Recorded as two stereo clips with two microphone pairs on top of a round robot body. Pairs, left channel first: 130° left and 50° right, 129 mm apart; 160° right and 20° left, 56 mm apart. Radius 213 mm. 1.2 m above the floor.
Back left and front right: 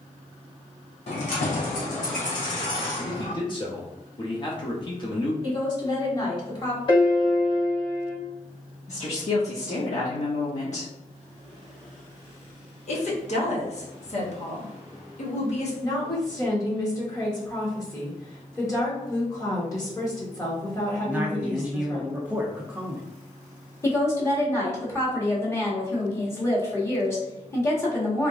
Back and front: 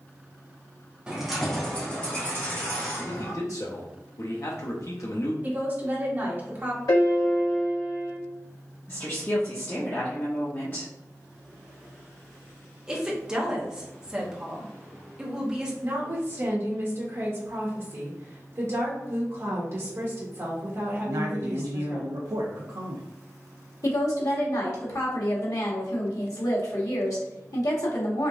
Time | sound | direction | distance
1.1 | keys jangling | 90° left | 0.5 m
3.0 | a man speaking | straight behind | 0.8 m
5.4 | a woman speaking | 80° left | 1.9 m
6.9 | a piano | 175° right | 1.3 m
8.9 | a woman speaking | 155° left | 1.1 m
12.9 | a woman speaking | 100° left | 1.2 m
15.8 | a woman speaking | 65° left | 1.3 m
21.1 | a man speaking | 30° left | 0.6 m
23.8 | a woman speaking | 160° right | 1.6 m